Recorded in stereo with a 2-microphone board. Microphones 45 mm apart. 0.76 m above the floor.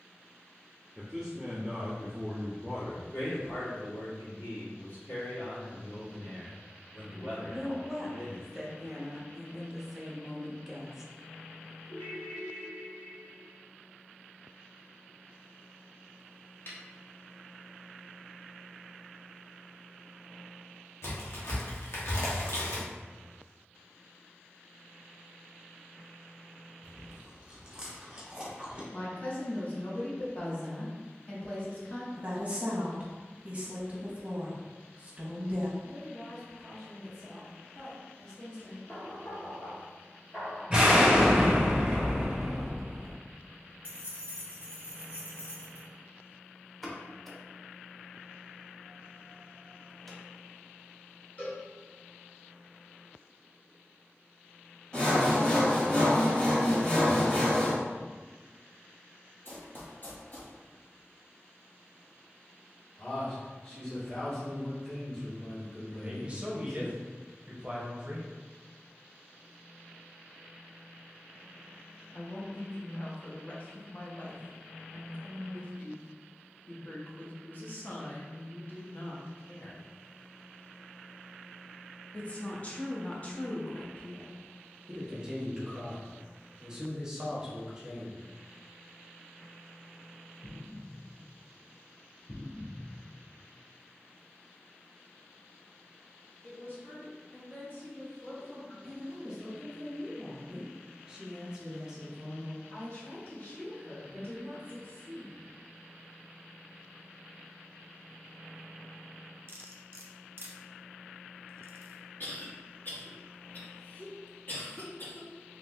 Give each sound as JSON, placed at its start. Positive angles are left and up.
{"t": 0.9, "sound": "a man speaking", "side_deg": -10, "distance_m": 1.8}
{"t": 3.0, "sound": "a man speaking", "side_deg": 50, "distance_m": 2.0}
{"t": 7.5, "sound": "a woman speaking", "side_deg": -10, "distance_m": 0.7}
{"t": 11.9, "sound": "a ringtone", "side_deg": 55, "distance_m": 1.1}
{"t": 16.7, "sound": "a snare drum", "side_deg": 55, "distance_m": 0.7}
{"t": 21.0, "sound": "a crack", "side_deg": 70, "distance_m": 1.0}
{"t": 26.8, "sound": "chewing", "side_deg": -20, "distance_m": 1.0}
{"t": 28.9, "sound": "a woman speaking", "side_deg": 35, "distance_m": 1.1}
{"t": 32.2, "sound": "a woman speaking", "side_deg": -30, "distance_m": 0.9}
{"t": 35.8, "sound": "a woman speaking", "side_deg": 20, "distance_m": 0.9}
{"t": 38.9, "sound": "knocking", "side_deg": 20, "distance_m": 1.3}
{"t": 40.7, "sound": "an explosion", "side_deg": -20, "distance_m": 0.8}
{"t": 43.8, "sound": "keys jangling", "side_deg": 60, "distance_m": 1.4}
{"t": 46.8, "sound": "a pop", "side_deg": 5, "distance_m": 0.7}
{"t": 51.4, "sound": "a cowbell", "side_deg": 30, "distance_m": 1.8}
{"t": 54.9, "sound": "sawing", "side_deg": 25, "distance_m": 1.5}
{"t": 59.5, "sound": "running footsteps", "side_deg": 45, "distance_m": 1.1}
{"t": 63.0, "sound": "a man speaking", "side_deg": 15, "distance_m": 1.6}
{"t": 65.9, "sound": "a man speaking", "side_deg": -25, "distance_m": 0.8}
{"t": 72.1, "sound": "a woman speaking", "side_deg": 35, "distance_m": 0.7}
{"t": 77.4, "sound": "a woman speaking", "side_deg": 45, "distance_m": 0.8}
{"t": 82.1, "sound": "a woman speaking", "side_deg": 30, "distance_m": 0.6}
{"t": 84.9, "sound": "a man speaking", "side_deg": -15, "distance_m": 1.0}
{"t": 90.4, "sound": "an explosion", "side_deg": 20, "distance_m": 0.6}
{"t": 96.4, "sound": "a woman speaking", "side_deg": 45, "distance_m": 1.2}
{"t": 98.8, "sound": "a woman speaking", "side_deg": -10, "distance_m": 1.7}
{"t": 102.7, "sound": "a woman speaking", "side_deg": 45, "distance_m": 1.9}
{"t": 109.5, "sound": "cutlery clinking", "side_deg": -60, "distance_m": 0.6}
{"t": 112.2, "sound": "a cough", "side_deg": 40, "distance_m": 0.9}